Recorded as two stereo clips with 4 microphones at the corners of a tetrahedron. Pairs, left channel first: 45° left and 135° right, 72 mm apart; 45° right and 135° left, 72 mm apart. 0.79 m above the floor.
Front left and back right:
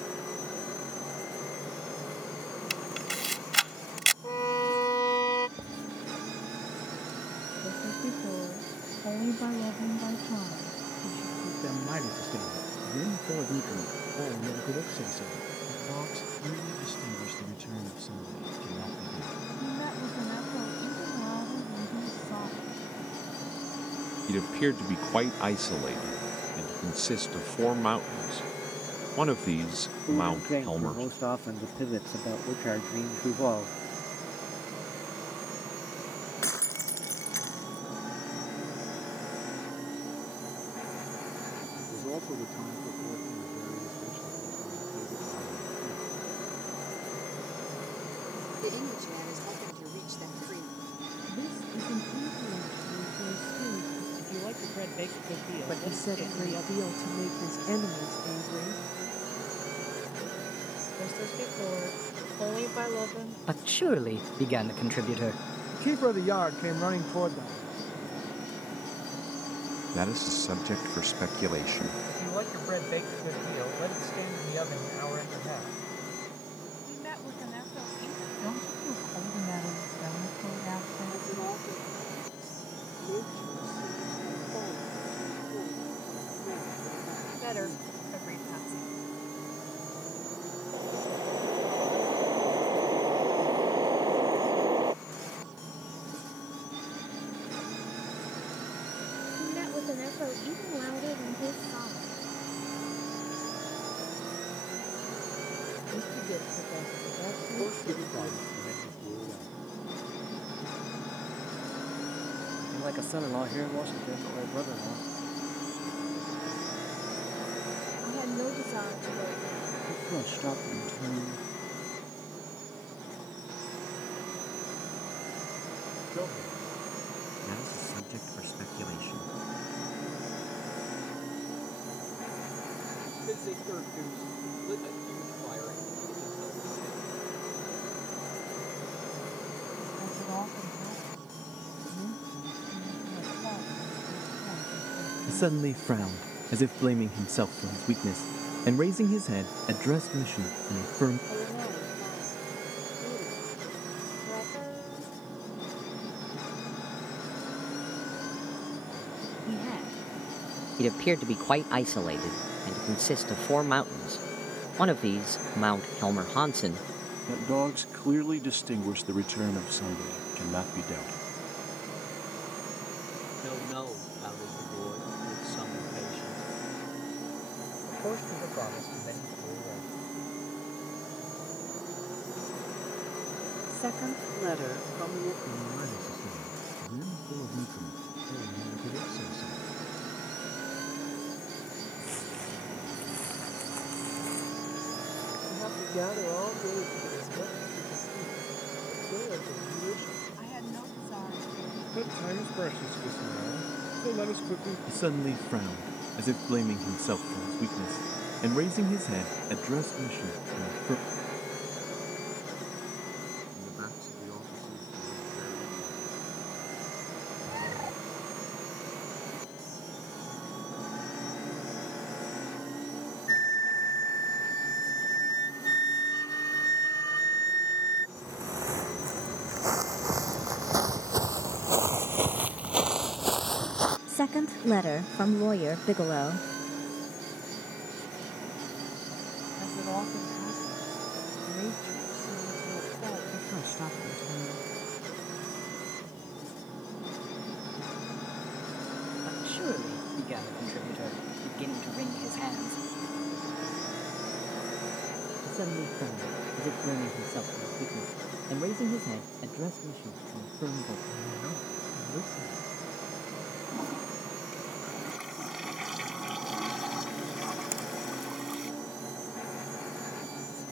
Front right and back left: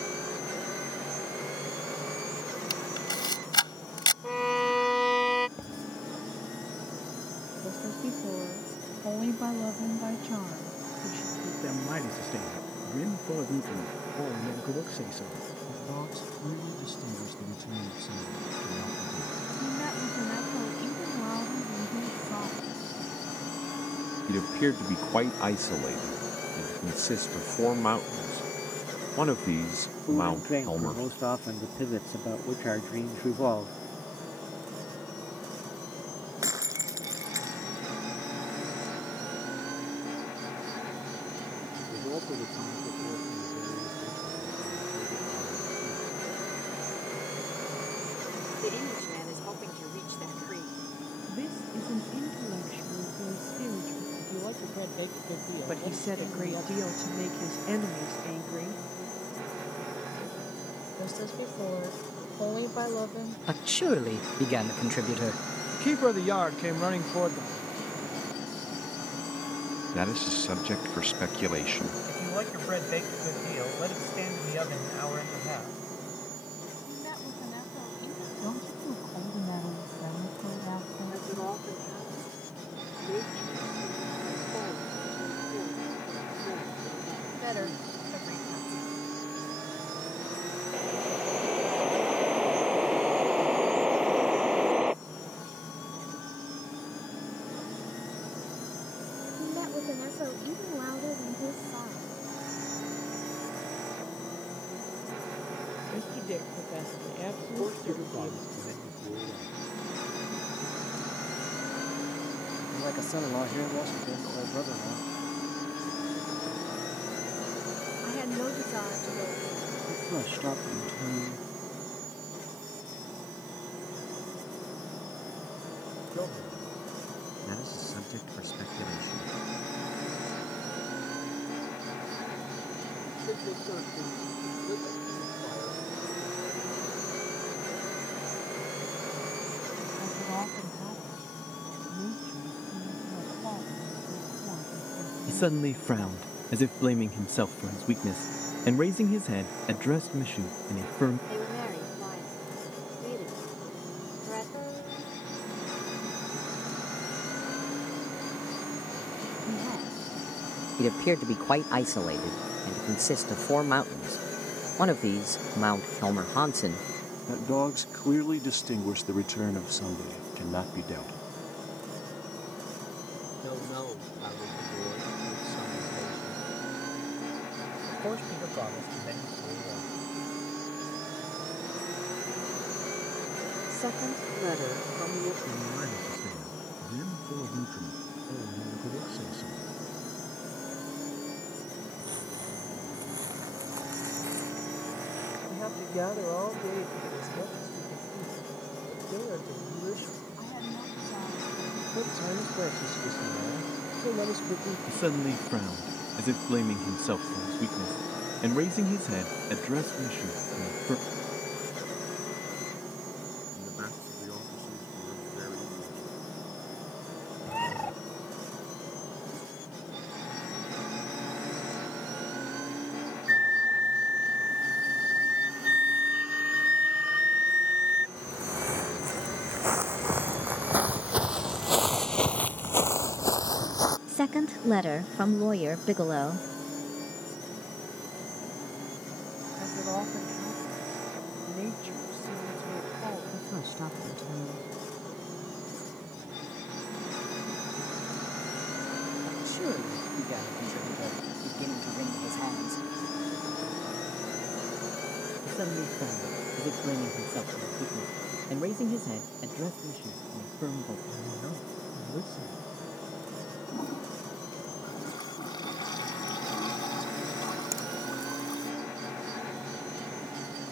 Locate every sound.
2.7 s a camera shutter: 45° right
4.2 s a violin: 45° left
5.6 s writing: 135° right
7.6 s a woman speaking: 55° left
11.6 s a man speaking: 90° right
15.7 s a man speaking: 35° right
19.6 s a woman speaking: 20° left
24.3 s a man speaking: 35° right
30.1 s a man speaking: straight ahead
36.4 s breaking glass: 95° left
41.8 s a man speaking: 155° left
48.6 s a woman speaking: 105° right
51.3 s a woman speaking: 60° left
54.2 s a man speaking: 15° right
55.7 s a woman speaking: 65° left
61.0 s a woman speaking: 65° right
63.5 s a man speaking: 25° left
65.7 s a man speaking: 35° left
69.9 s a man speaking: 115° right
72.0 s a man speaking: 10° left
76.9 s a woman speaking: 15° right
78.4 s a woman speaking: 35° right
81.1 s a woman speaking: 25° left
87.4 s a woman speaking: 95° left
90.7 s a whoosh: 145° right
99.4 s a woman speaking: 165° left
105.9 s a woman speaking: 30° left
107.4 s a man speaking: 100° left
112.6 s a man speaking: 75° right
118.0 s a woman speaking: 115° right
119.9 s a woman speaking: 80° left
126.1 s a man speaking: 70° right
127.5 s a man speaking: 5° right
133.1 s a man speaking: 55° right
140.0 s a woman speaking: 20° left
145.3 s a man speaking: 100° right
151.3 s a woman speaking: 25° left
154.5 s a guitar: 55° right
159.5 s a woman speaking: 130° left
160.8 s a man speaking: 25° right
167.3 s a man speaking: 80° right
173.4 s a man speaking: 45° right
177.9 s a man speaking: 80° left
183.7 s a woman speaking: 165° left
185.4 s a man speaking: 45° left
192.0 s footsteps: 130° left; by 195.4 s 80° left
195.5 s a woman speaking: straight ahead
200.4 s a woman speaking: 20° right
201.9 s a man speaking: 105° left
204.9 s a man speaking: 170° right
213.5 s a man speaking: 170° right
217.5 s a bird: 110° right
223.3 s a flute: 70° left
228.2 s footsteps: 175° right; by 234.0 s 30° right
234.1 s a woman speaking: 65° left
239.6 s a woman speaking: 75° left
243.3 s a woman speaking: 170° left
249.2 s a man speaking: 160° left
255.4 s a man speaking: 170° right
261.1 s a man speaking: 35° right
263.7 s a toilet flushing: 50° right
267.7 s a finger snap: 170° left